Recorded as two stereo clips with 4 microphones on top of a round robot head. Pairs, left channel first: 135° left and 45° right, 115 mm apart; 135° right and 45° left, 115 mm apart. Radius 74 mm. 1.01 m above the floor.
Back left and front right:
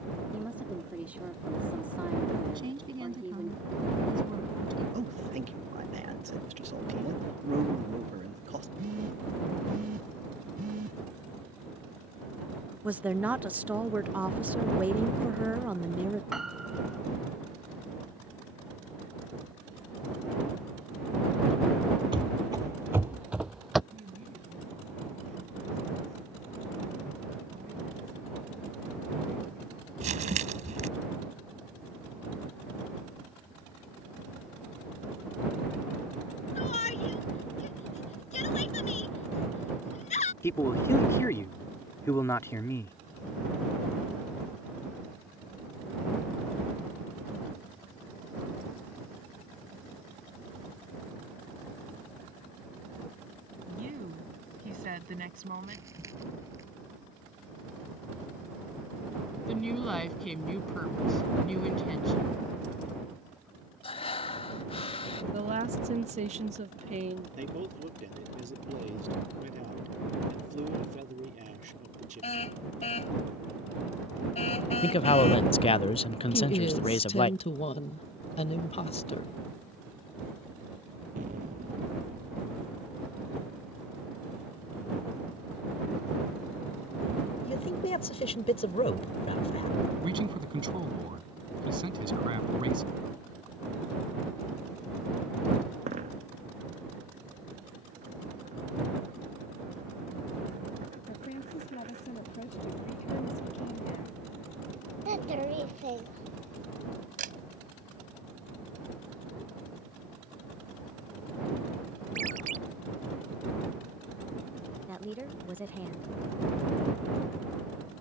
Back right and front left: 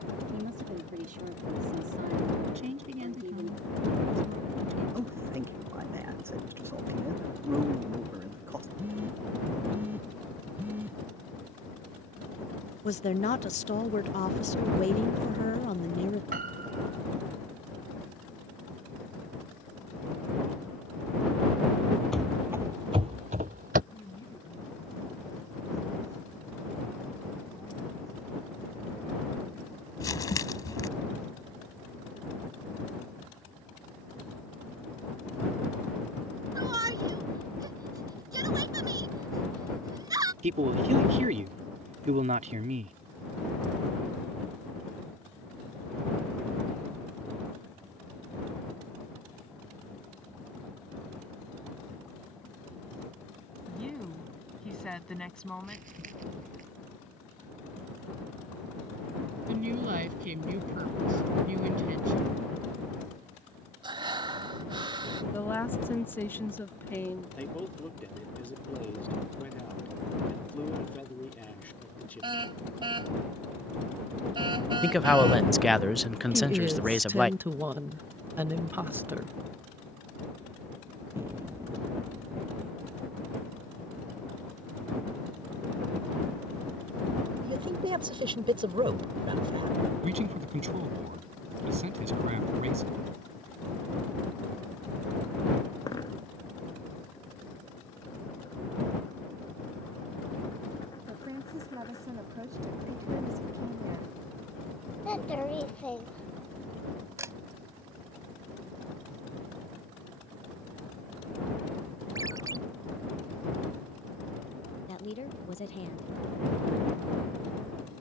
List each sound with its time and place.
0.3 s a woman speaking: 35° left
2.5 s a woman speaking: 10° left
4.9 s a man speaking: 25° right
8.8 s a phone buzzing: 30° right
12.8 s a woman speaking: 120° right
16.3 s a piano: 45° left
22.1 s running footsteps: 50° right; by 23.8 s 45° left
23.9 s a woman speaking: 70° right
30.0 s crumpling: 70° right
36.5 s a shout: 105° left
40.4 s a man speaking: 65° left
53.7 s a woman speaking: 50° right
55.6 s crumpling: 25° left
59.4 s a woman speaking: 50° left
63.8 s breathing: 95° left
65.3 s a woman speaking: 65° right
67.4 s a man speaking: 60° right
72.2 s a car horn: 95° left
74.8 s a man speaking: 135° left
76.3 s a woman speaking: 115° left
81.2 s an explosion: 30° right
87.4 s a man speaking: 95° left
90.0 s a man speaking: 10° left
95.9 s a dropped coin: 75° right
101.1 s a woman speaking: 105° left
105.0 s a child speaking: 55° right
107.2 s a camera shutter: 25° right
112.2 s a ringtone: 20° right
114.9 s a woman speaking: 115° right